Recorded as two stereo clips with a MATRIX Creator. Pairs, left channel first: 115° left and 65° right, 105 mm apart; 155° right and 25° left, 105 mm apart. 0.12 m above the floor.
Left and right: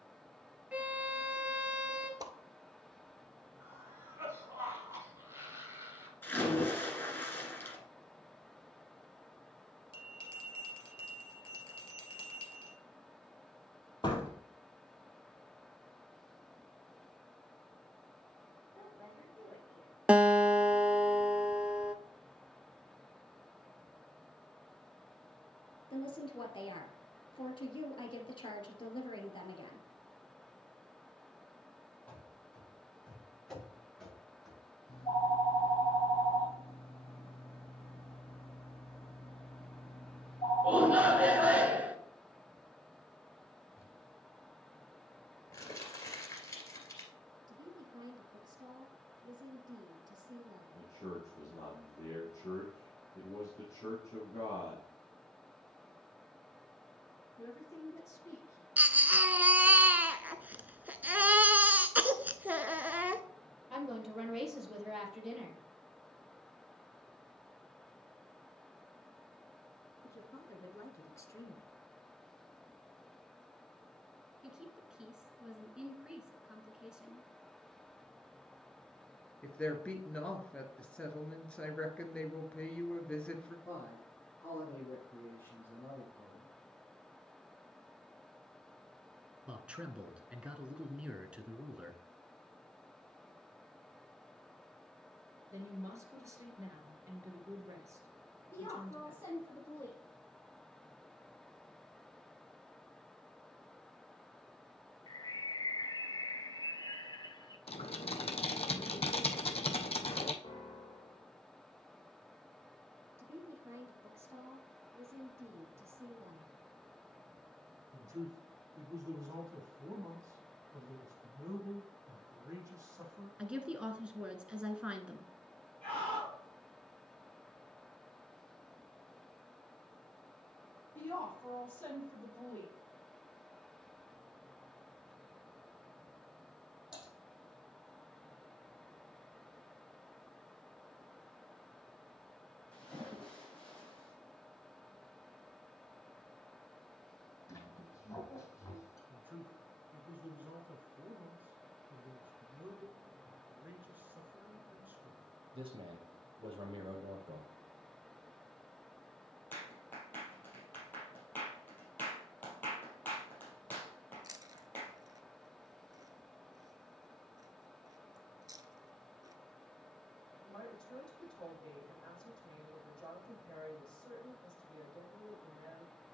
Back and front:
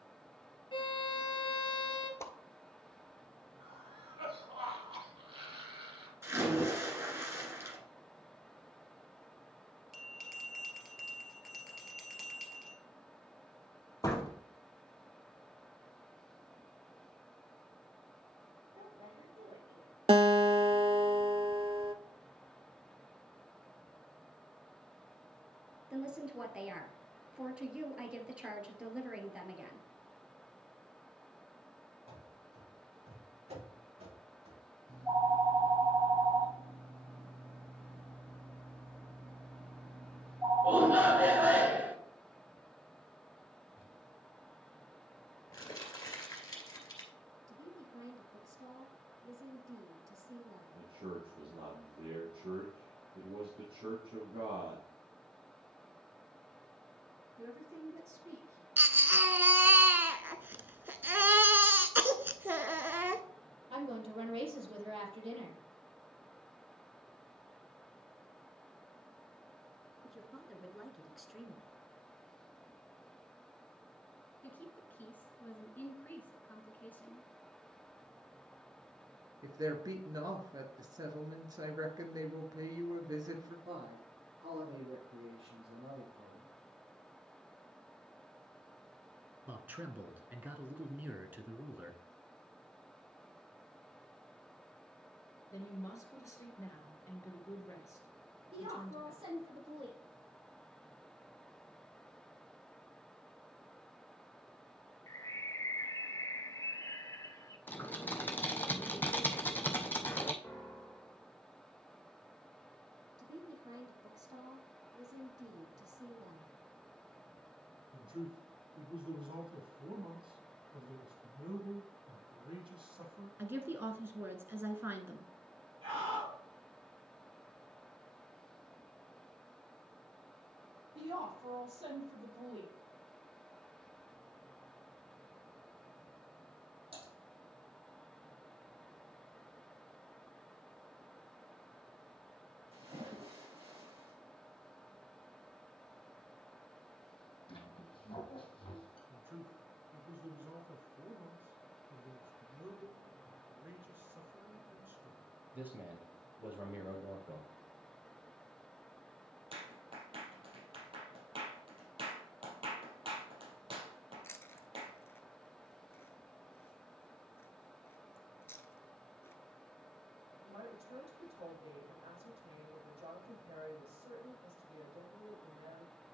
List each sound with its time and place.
0.7 s a violin: 140° right, 1.2 m
2.2 s a whoosh: 105° right, 0.6 m
3.6 s a cough: 5° right, 4.5 m
6.2 s a splash: 60° left, 1.7 m
9.9 s a bell: 110° left, 2 m
14.0 s a door slam: 150° left, 2 m
18.7 s a woman speaking: 35° left, 5.5 m
20.1 s a guitar: 10° left, 0.6 m
25.9 s a woman speaking: 100° left, 2 m
32.1 s running footsteps: 35° left, 4.5 m; by 34.6 s 20° left, 6 m
34.9 s a phone ringing: 90° left, 3.5 m
40.6 s a shout: 20° right, 1.2 m
43.8 s crumpling: 160° left, 2.5 m
47.5 s a woman speaking: 25° right, 2 m
50.7 s a man speaking: 55° left, 3.5 m
57.4 s a woman speaking: 70° left, 1.6 m
58.8 s a baby crying: 20° right, 0.5 m
63.7 s a woman speaking: 20° left, 3.5 m
70.0 s a woman speaking: 110° left, 1.2 m
74.4 s a woman speaking: 135° right, 1.6 m
79.4 s a woman speaking: 40° left, 1.5 m
83.7 s a man speaking: 45° left, 4 m
89.5 s a man speaking: 10° right, 1.1 m
95.5 s a woman speaking: 115° right, 2 m
98.5 s a woman speaking: 50° left, 4 m
105.1 s a bird: 150° left, 0.8 m
107.7 s typing on a keyboard: 130° left, 1.0 m
110.4 s a piano: 125° left, 2.5 m
113.2 s a woman speaking: 10° right, 1.8 m
117.9 s a man speaking: 5° right, 4 m
123.4 s a woman speaking: 5° right, 1.2 m
125.8 s a scream: 35° left, 3 m
130.9 s a woman speaking: 40° left, 4 m
136.9 s typing on a keyboard: 15° left, 5 m
142.7 s a splash: 35° left, 4.5 m
147.5 s a squeak: 170° left, 1.8 m
149.1 s a man speaking: 20° right, 1.5 m
155.5 s a man speaking: 45° right, 2.5 m
159.5 s a clap: 40° left, 3 m
164.2 s chewing: 100° right, 0.6 m
170.4 s a woman speaking: 30° left, 5 m